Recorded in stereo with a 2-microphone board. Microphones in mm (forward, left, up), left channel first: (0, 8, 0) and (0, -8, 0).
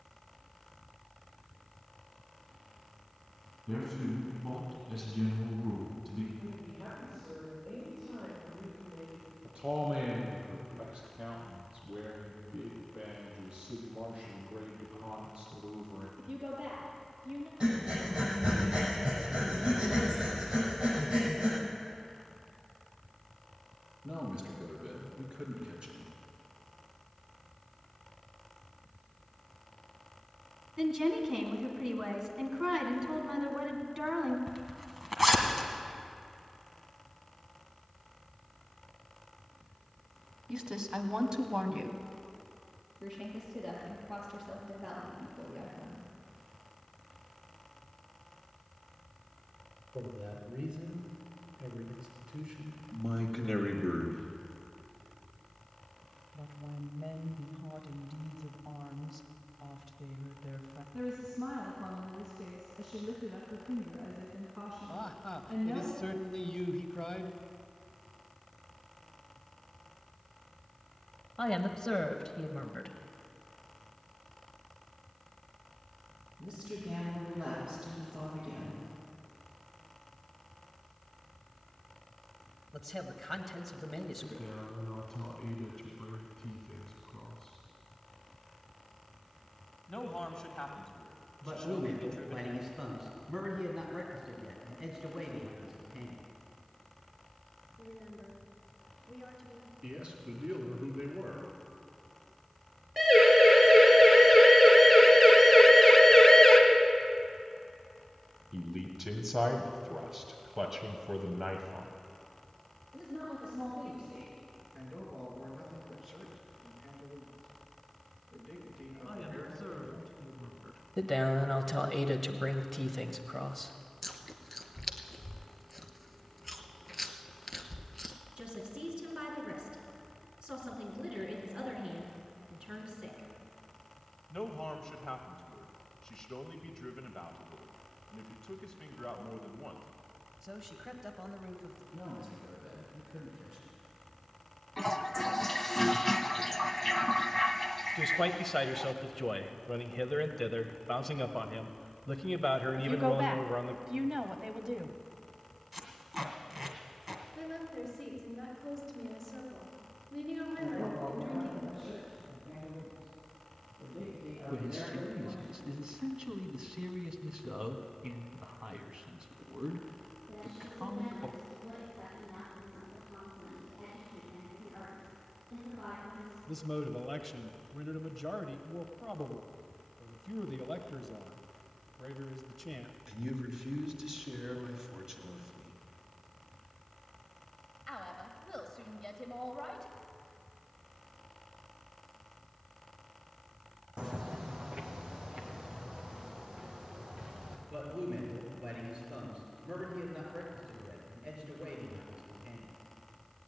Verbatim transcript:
Very few, but as a general rule, to be I'd be happy, sir, any time for information. A tall man with a perplexed countenance, wearing a big badge of a city marshal engraved upon it, stood over him. You go back. You're not. No, Mister Gotobed, we couldn't catch him. Then Jenny came with her pretty ways and cried and told Mother what a darling. Eustace, I want to warn you. Grushenka stood up and crossed herself devoutly before the icon. For that reason, every institution... My canary bird. But when men be in deeds of arms, oft they hurt their friends. There was a smile upon Mother's face as she lifted up her finger as if in caution. Ah, and it no- is certainly you, he cried. I am observed, he murmured. Mister Gamble relapsed into thought again. Let's have the contents of the manuscript. Sarah taught Ada to break teeth as crossed. No harm should happen to her. But Louis was biting his thumbs. Murmured he had not breakfasted yet, and edged away behind his companion. Remember, we are to be... He asked the dealer who they were. He leaped inside the thrust, clutching for the knife arm. It is not like a small thing, you see. And Dorval wore nothing but shirt and pantaloons. The dignity of I the am observed, he murmured. Sit down and I'll tell Ada to bring the tea things across. Joseph seized him by the wrist, saw something glitter in his other hand, and turned sick. No harm should happen to her. She should only be driven about a little. And if he took his finger out more than once... So she crept up on the roof of the... No, Mister Gotobed, we couldn't catch him. She was quite beside herself with joy, running hither and thither, bouncing up on him, looking about her, and even rolling back, over on the... Do you know what they will do? They left their seats and got close to me in a circle, leaning on my leg and drinking. When seriousness is essentially the seriousness of, in the higher sense of the word, the comic art. What exactly mastery something complement to educate him in the arts? Is the guide for his... This mode of election rendered a majority more probable, for the fewer the electors are, the greater is the chance. And you've refused to share my fortune with me. However, we'll soon get him all right. But Blue Mantle, biting his thumbs, murmured he had not breakfasted yet, and edged away behind his companion.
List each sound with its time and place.
3.7 s a man speaking: 5° right (ahead or behind), 8 m
6.4 s a woman speaking: 10° right (ahead or behind), 8 m
9.4 s a man speaking: 60° right (ahead or behind), 6.5 m
16.2 s a woman speaking: 80° right, 6.5 m
17.6 s breathing: 70° right (ahead or behind), 5.5 m
24.0 s a man speaking: 75° right (ahead or behind), 4 m
30.8 s a woman speaking: 30° right (ahead or behind), 2 m
34.5 s a zipper: 15° right (ahead or behind), 1.5 m
40.5 s a woman speaking: 50° right (ahead or behind), 1.3 m
43.0 s a woman speaking: 35° right (ahead or behind), 5.5 m
49.9 s a man speaking: 70° right (ahead or behind), 4 m
52.9 s a man speaking: 5° left (ahead or behind), 1.6 m
56.3 s a woman speaking: 10° right (ahead or behind), 1.2 m
60.9 s a woman speaking: 20° right (ahead or behind), 2.5 m
64.9 s a man speaking: 30° left (ahead or behind), 1.1 m
71.4 s a woman speaking: 20° left (ahead or behind), 0.9 m
76.4 s a woman speaking: 70° right (ahead or behind), 7.5 m
82.7 s a man speaking: 5° right (ahead or behind), 1.2 m
84.2 s a man speaking: 20° left (ahead or behind), 2.5 m
89.9 s a man speaking: 35° left (ahead or behind), 1.9 m
91.4 s a man speaking: 35° right (ahead or behind), 2.5 m
97.8 s a woman speaking: 5° right (ahead or behind), 3.5 m
99.8 s a man speaking: 70° right (ahead or behind), 3.5 m
103.0 s a siren: 15° right (ahead or behind), 6 m; by 106.6 s 30° left (ahead or behind), 2.0 m
108.5 s a man speaking: 20° right (ahead or behind), 1.4 m
112.9 s a woman speaking: 60° right (ahead or behind), 7 m
114.7 s a man speaking: 25° right (ahead or behind), 4 m
119.0 s a woman speaking: 15° left (ahead or behind), 3 m
121.0 s a man speaking: 5° left (ahead or behind), 1.1 m
124.0 s chewing: centre (ahead or behind), 0.9 m
128.4 s a woman speaking: 65° right (ahead or behind), 4 m
134.3 s a man speaking: 20° left (ahead or behind), 1.1 m
140.4 s a man speaking: 20° right (ahead or behind), 1.5 m
141.9 s a man speaking: 50° right (ahead or behind), 5 m
144.8 s a toilet flushing: 15° left (ahead or behind), 0.6 m
147.9 s a man speaking: 10° left (ahead or behind), 0.9 m
152.8 s a woman speaking: 35° right (ahead or behind), 1.2 m
155.7 s tape being pulled: 20° right (ahead or behind), 1.9 m
157.3 s a woman speaking: 10° right (ahead or behind), 4.5 m
160.6 s a man speaking: 5° right (ahead or behind), 7.5 m
164.5 s a man speaking: 55° right (ahead or behind), 1.6 m
170.3 s a woman speaking: 30° right (ahead or behind), 7.5 m
176.5 s a man speaking: centre (ahead or behind), 1.0 m
183.1 s a man speaking: 35° right (ahead or behind), 2.0 m
187.9 s a woman speaking: 20° left (ahead or behind), 1.5 m
194.0 s footsteps: 70° right (ahead or behind), 0.9 m; by 197.6 s 80° right, 4.5 m
197.7 s a man speaking: 70° right (ahead or behind), 6 m